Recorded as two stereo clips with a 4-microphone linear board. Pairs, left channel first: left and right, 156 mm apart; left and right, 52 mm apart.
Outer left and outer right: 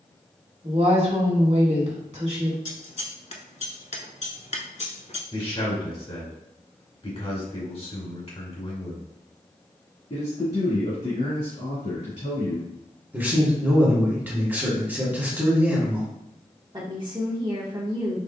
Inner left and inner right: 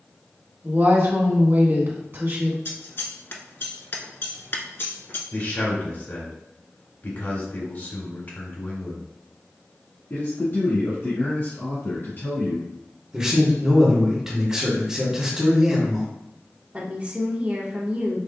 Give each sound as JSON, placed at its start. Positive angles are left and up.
{"t": 0.6, "sound": "a woman speaking", "side_deg": -45, "distance_m": 1.5}
{"t": 2.6, "sound": "scissors", "side_deg": 50, "distance_m": 0.7}
{"t": 5.3, "sound": "a man speaking", "side_deg": 40, "distance_m": 1.6}
{"t": 10.1, "sound": "a man speaking", "side_deg": 50, "distance_m": 2.0}
{"t": 13.1, "sound": "a man speaking", "side_deg": -15, "distance_m": 1.5}
{"t": 16.7, "sound": "a woman speaking", "side_deg": -30, "distance_m": 1.3}